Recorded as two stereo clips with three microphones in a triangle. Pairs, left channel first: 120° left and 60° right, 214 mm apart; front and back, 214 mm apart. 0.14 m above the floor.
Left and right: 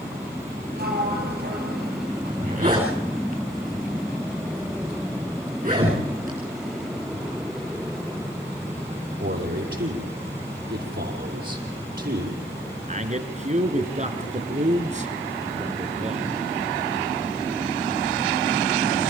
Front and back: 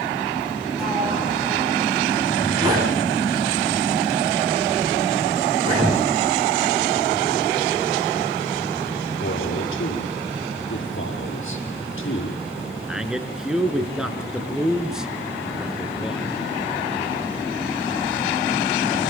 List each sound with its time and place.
0.8 s a sliding door: 90° right, 3 m
2.2 s a zipper: 110° right, 10 m
9.2 s a man speaking: 20° right, 5 m
12.9 s a man speaking: 95° right, 2 m